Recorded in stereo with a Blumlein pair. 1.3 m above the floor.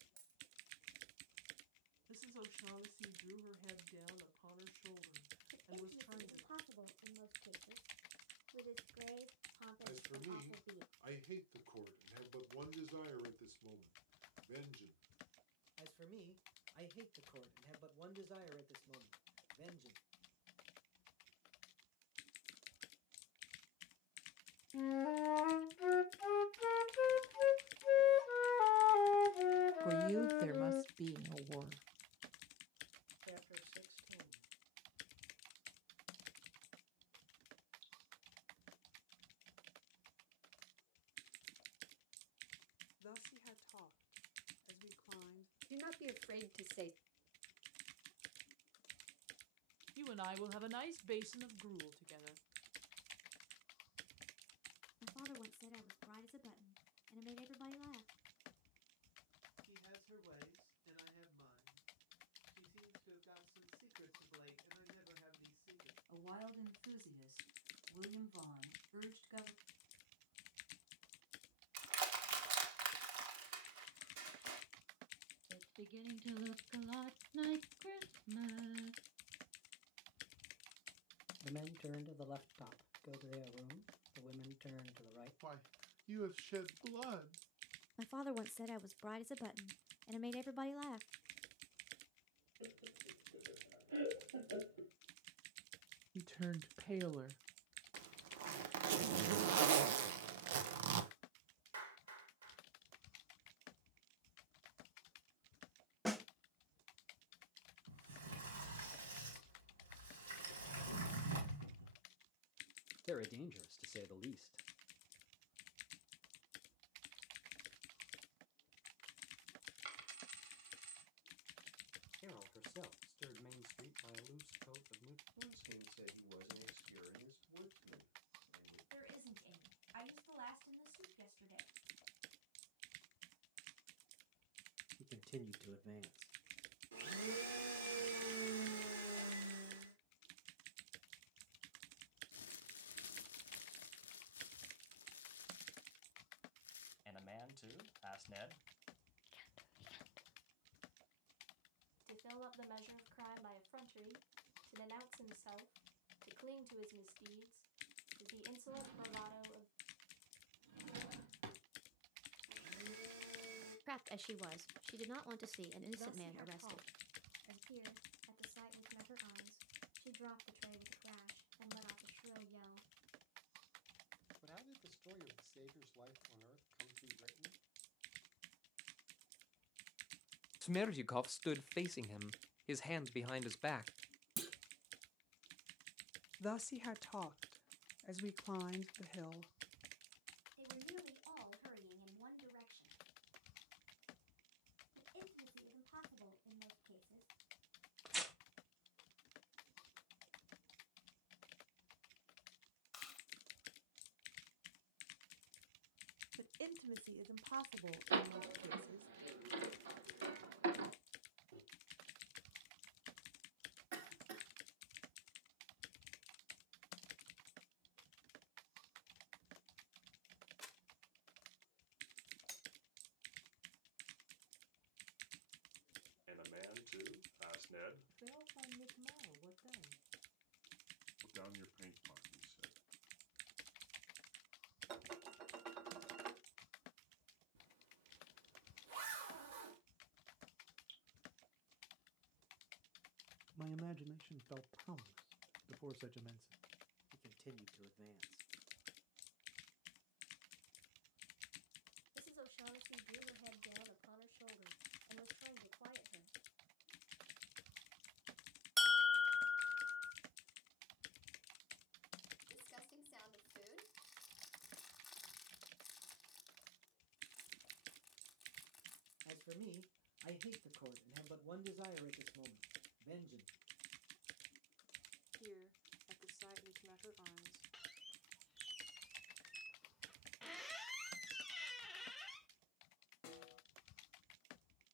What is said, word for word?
Missus O'Shaughnessy drew her head down upon her shoulder and was trying to... impossible in most cases, with its grave, pompous, As for and me, awful beat. I hate the court and have but one desire at this moment, vengeance. As for me, I hate the court and have but one desire at this moment, vengeance. For you, there must be no war. Chapter sixteen. Thus he had talked as we climbed. Do not be afraid to say. You and I will have a nice basin of gruel together. My father once said I was bright as a button, and it made everybody laugh. She has her ways, and I have mine. She seems to have got some secrets of late, and I never have these secrets. A wild enthusiast, William Vaughan, urged Governor... It's beginning to look a lot like Christmas. The men turn to the left top, go to their room. The women turn to the right. Why, you have shed blood. My father once said I was bright as a button, and it made everybody laugh. He turned paler. Very dangerous, to say the least. Carol herself stirred Main Street by a loose coat of moot. Winston said he was an experienced woodsman. There isn't any. I used the last in the soup yesterday. He continued to advance. And a man, too? Asked Ned. To fill up the measure of crime by effrontery, to denounce himself, to cling to his misdeeds, is the insolent bravado of... Trapped as she was, she did not want to see an innocent man arrested. As here, at the sight which met her eyes, she dropped the tray with a crash and let out a shrill yell. But how did the story of the Savior's life on earth come to be written? Smerdyakov stood facing him, his hands behind his back. Thus he had talked as we climbed the hill. They were nearly all hurrying in one direction. The intimacy is impossible in most cases. But intimacy is impossible in most cases. And a man, too? Asked Ned. They'll find me tomorrow. What then? Put down your paint pot, he said. My imagination felt powerless before such immensity. He continued to advance. Missus O'Shaughnessy drew her head down upon her shoulder and was trying to quiet her. Disgusting sound of food? As for me, I hate the court and have but one desire at this moment. Vengeance. Here, at the sight which met her eyes.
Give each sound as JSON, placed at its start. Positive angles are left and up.
{"t": 0.2, "sound": "a dropped coin", "azimuth_deg": -50, "distance_m": 1.9}
{"t": 2.1, "sound": "a woman speaking", "azimuth_deg": -60, "distance_m": 2.0}
{"t": 5.5, "sound": "a woman speaking", "azimuth_deg": -65, "distance_m": 0.9}
{"t": 9.8, "sound": "a man speaking", "azimuth_deg": -60, "distance_m": 1.8}
{"t": 15.8, "sound": "a man speaking", "azimuth_deg": -40, "distance_m": 1.6}
{"t": 24.7, "sound": "a flute", "azimuth_deg": 30, "distance_m": 0.7}
{"t": 29.8, "sound": "a woman speaking", "azimuth_deg": -15, "distance_m": 0.6}
{"t": 33.2, "sound": "a man speaking", "azimuth_deg": -70, "distance_m": 1.7}
{"t": 37.8, "sound": "dripping", "azimuth_deg": -60, "distance_m": 1.8}
{"t": 43.0, "sound": "a woman speaking", "azimuth_deg": 60, "distance_m": 0.8}
{"t": 45.7, "sound": "a woman speaking", "azimuth_deg": -50, "distance_m": 1.1}
{"t": 50.0, "sound": "a woman speaking", "azimuth_deg": -45, "distance_m": 0.8}
{"t": 55.0, "sound": "a woman speaking", "azimuth_deg": 20, "distance_m": 1.5}
{"t": 59.7, "sound": "a man speaking", "azimuth_deg": -65, "distance_m": 2.5}
{"t": 66.1, "sound": "a woman speaking", "azimuth_deg": -65, "distance_m": 2.5}
{"t": 71.8, "sound": "crushing", "azimuth_deg": -50, "distance_m": 1.6}
{"t": 75.5, "sound": "singing", "azimuth_deg": -45, "distance_m": 1.3}
{"t": 81.4, "sound": "a man speaking", "azimuth_deg": 10, "distance_m": 1.4}
{"t": 85.4, "sound": "a man speaking", "azimuth_deg": -45, "distance_m": 1.0}
{"t": 88.0, "sound": "a woman speaking", "azimuth_deg": 5, "distance_m": 0.6}
{"t": 92.6, "sound": "laughter", "azimuth_deg": -70, "distance_m": 2.5}
{"t": 96.2, "sound": "a woman speaking", "azimuth_deg": -25, "distance_m": 0.6}
{"t": 97.9, "sound": "a zipper", "azimuth_deg": -55, "distance_m": 0.8}
{"t": 101.7, "sound": "a clap", "azimuth_deg": -70, "distance_m": 2.0}
{"t": 106.0, "sound": "a snare drum", "azimuth_deg": 0, "distance_m": 0.5}
{"t": 107.9, "sound": "a sliding door", "azimuth_deg": -70, "distance_m": 2.5}
{"t": 113.1, "sound": "a man speaking", "azimuth_deg": 15, "distance_m": 0.6}
{"t": 119.8, "sound": "a dropped coin", "azimuth_deg": -55, "distance_m": 1.9}
{"t": 122.2, "sound": "a man speaking", "azimuth_deg": 20, "distance_m": 1.0}
{"t": 125.4, "sound": "a man speaking", "azimuth_deg": -65, "distance_m": 2.0}
{"t": 128.9, "sound": "a woman speaking", "azimuth_deg": -65, "distance_m": 2.0}
{"t": 135.0, "sound": "a man speaking", "azimuth_deg": -35, "distance_m": 1.0}
{"t": 136.9, "sound": "a blender", "azimuth_deg": -65, "distance_m": 1.9}
{"t": 142.3, "sound": "crumpling", "azimuth_deg": 65, "distance_m": 0.6}
{"t": 147.1, "sound": "a man speaking", "azimuth_deg": 0, "distance_m": 1.8}
{"t": 149.3, "sound": "whispering", "azimuth_deg": 40, "distance_m": 0.7}
{"t": 152.1, "sound": "a woman speaking", "azimuth_deg": -55, "distance_m": 1.5}
{"t": 158.7, "sound": "a drawer", "azimuth_deg": -60, "distance_m": 1.4}
{"t": 162.5, "sound": "a blender", "azimuth_deg": -55, "distance_m": 1.6}
{"t": 163.9, "sound": "a woman speaking", "azimuth_deg": -20, "distance_m": 0.8}
{"t": 166.0, "sound": "a woman speaking", "azimuth_deg": -60, "distance_m": 0.9}
{"t": 167.7, "sound": "a woman speaking", "azimuth_deg": -60, "distance_m": 1.4}
{"t": 174.4, "sound": "a man speaking", "azimuth_deg": -15, "distance_m": 1.6}
{"t": 180.6, "sound": "a man speaking", "azimuth_deg": 10, "distance_m": 0.5}
{"t": 184.4, "sound": "a clunk", "azimuth_deg": -20, "distance_m": 1.4}
{"t": 186.4, "sound": "a woman speaking", "azimuth_deg": 10, "distance_m": 0.8}
{"t": 190.6, "sound": "a woman speaking", "azimuth_deg": -70, "distance_m": 2.5}
{"t": 194.9, "sound": "a woman speaking", "azimuth_deg": -65, "distance_m": 2.5}
{"t": 198.1, "sound": "tearing paper", "azimuth_deg": -5, "distance_m": 1.2}
{"t": 202.9, "sound": "chewing", "azimuth_deg": 20, "distance_m": 1.2}
{"t": 206.4, "sound": "a woman speaking", "azimuth_deg": -70, "distance_m": 0.6}
{"t": 208.1, "sound": "a door slam", "azimuth_deg": -65, "distance_m": 1.2}
{"t": 211.5, "sound": "a microwave", "azimuth_deg": -65, "distance_m": 1.8}
{"t": 213.9, "sound": "a cough", "azimuth_deg": -55, "distance_m": 1.6}
{"t": 220.6, "sound": "crumpling", "azimuth_deg": 10, "distance_m": 1.4}
{"t": 222.5, "sound": "cutlery clinking", "azimuth_deg": 5, "distance_m": 1.8}
{"t": 226.3, "sound": "a man speaking", "azimuth_deg": -65, "distance_m": 1.9}
{"t": 228.1, "sound": "a woman speaking", "azimuth_deg": -45, "distance_m": 1.6}
{"t": 231.2, "sound": "a man speaking", "azimuth_deg": -30, "distance_m": 1.3}
{"t": 234.9, "sound": "dishes clattering", "azimuth_deg": -35, "distance_m": 0.8}
{"t": 237.6, "sound": "a zipper", "azimuth_deg": -60, "distance_m": 1.5}
{"t": 240.9, "sound": "dripping", "azimuth_deg": -70, "distance_m": 1.7}
{"t": 243.6, "sound": "a man speaking", "azimuth_deg": -15, "distance_m": 0.6}
{"t": 247.1, "sound": "a man speaking", "azimuth_deg": -15, "distance_m": 1.0}
{"t": 252.2, "sound": "a woman speaking", "azimuth_deg": -65, "distance_m": 1.1}
{"t": 258.8, "sound": "a bell", "azimuth_deg": -10, "distance_m": 0.8}
{"t": 262.5, "sound": "crumpling", "azimuth_deg": 10, "distance_m": 1.6}
{"t": 269.2, "sound": "a man speaking", "azimuth_deg": -60, "distance_m": 1.4}
{"t": 275.4, "sound": "a woman speaking", "azimuth_deg": -10, "distance_m": 1.5}
{"t": 277.7, "sound": "a squeak", "azimuth_deg": 5, "distance_m": 0.6}
{"t": 283.2, "sound": "a snare drum", "azimuth_deg": 50, "distance_m": 0.9}